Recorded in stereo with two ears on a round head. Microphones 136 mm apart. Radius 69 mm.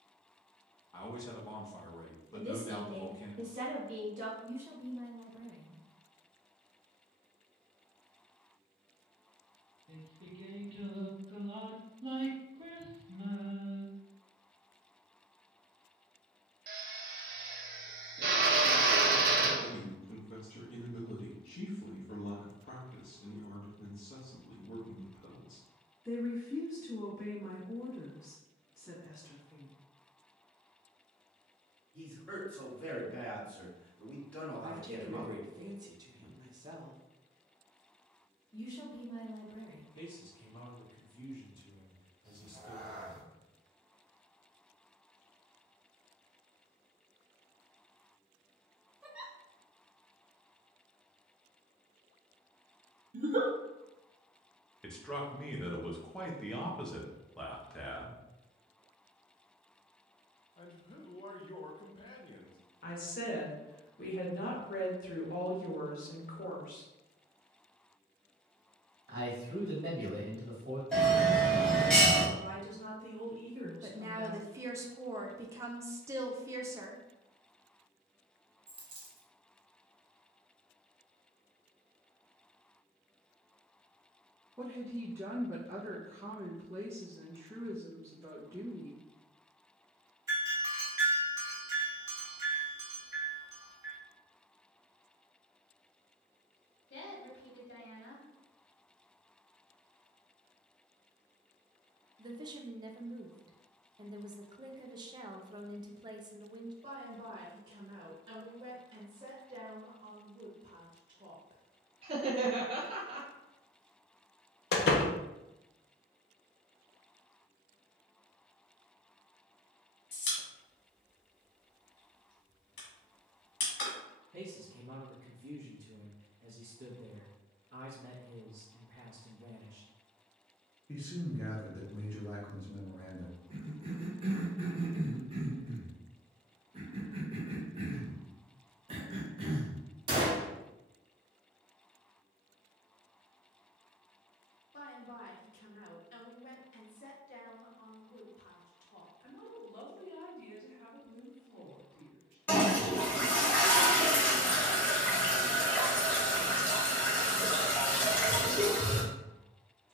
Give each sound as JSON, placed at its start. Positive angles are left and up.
{"t": 0.9, "sound": "a man speaking", "side_deg": 25, "distance_m": 0.8}
{"t": 2.3, "sound": "a woman speaking", "side_deg": -55, "distance_m": 1.3}
{"t": 4.4, "sound": "a woman speaking", "side_deg": -15, "distance_m": 0.7}
{"t": 9.9, "sound": "singing", "side_deg": -35, "distance_m": 1.2}
{"t": 16.7, "sound": "a drill", "side_deg": -60, "distance_m": 0.6}
{"t": 19.6, "sound": "a man speaking", "side_deg": 55, "distance_m": 0.9}
{"t": 26.1, "sound": "a woman speaking", "side_deg": 15, "distance_m": 1.4}
{"t": 31.9, "sound": "a man speaking", "side_deg": 10, "distance_m": 1.7}
{"t": 34.6, "sound": "a woman speaking", "side_deg": -25, "distance_m": 0.7}
{"t": 38.5, "sound": "a woman speaking", "side_deg": 25, "distance_m": 1.1}
{"t": 39.9, "sound": "a man speaking", "side_deg": 35, "distance_m": 1.8}
{"t": 42.2, "sound": "a cat meowing", "side_deg": 0, "distance_m": 1.3}
{"t": 49.0, "sound": "a giggle", "side_deg": -10, "distance_m": 0.7}
{"t": 53.1, "sound": "a giggle", "side_deg": -55, "distance_m": 0.7}
{"t": 54.8, "sound": "a man speaking", "side_deg": 5, "distance_m": 0.7}
{"t": 60.6, "sound": "a man speaking", "side_deg": 30, "distance_m": 0.5}
{"t": 62.8, "sound": "a woman speaking", "side_deg": 60, "distance_m": 1.1}
{"t": 69.1, "sound": "a man speaking", "side_deg": -70, "distance_m": 1.8}
{"t": 70.9, "sound": "a bell", "side_deg": 5, "distance_m": 1.3}
{"t": 72.3, "sound": "a woman speaking", "side_deg": -50, "distance_m": 1.4}
{"t": 73.8, "sound": "a woman speaking", "side_deg": -20, "distance_m": 0.6}
{"t": 78.7, "sound": "a dropped coin", "side_deg": -35, "distance_m": 1.4}
{"t": 84.6, "sound": "a woman speaking", "side_deg": -20, "distance_m": 0.7}
{"t": 90.3, "sound": "a doorbell", "side_deg": -20, "distance_m": 1.0}
{"t": 96.9, "sound": "a woman speaking", "side_deg": 80, "distance_m": 1.5}
{"t": 102.2, "sound": "a woman speaking", "side_deg": -30, "distance_m": 0.6}
{"t": 106.8, "sound": "a woman speaking", "side_deg": -25, "distance_m": 1.2}
{"t": 112.0, "sound": "laughter", "side_deg": -35, "distance_m": 0.6}
{"t": 114.7, "sound": "a door slam", "side_deg": 80, "distance_m": 0.5}
{"t": 120.1, "sound": "a pop", "side_deg": 85, "distance_m": 1.6}
{"t": 124.3, "sound": "a man speaking", "side_deg": -60, "distance_m": 1.0}
{"t": 130.9, "sound": "a man speaking", "side_deg": 15, "distance_m": 0.9}
{"t": 133.5, "sound": "a cough", "side_deg": -35, "distance_m": 1.0}
{"t": 140.1, "sound": "a gunshot", "side_deg": -30, "distance_m": 1.0}
{"t": 144.7, "sound": "a woman speaking", "side_deg": 50, "distance_m": 0.9}
{"t": 149.2, "sound": "a woman speaking", "side_deg": 45, "distance_m": 1.7}
{"t": 152.5, "sound": "a toilet flushing", "side_deg": 10, "distance_m": 1.0}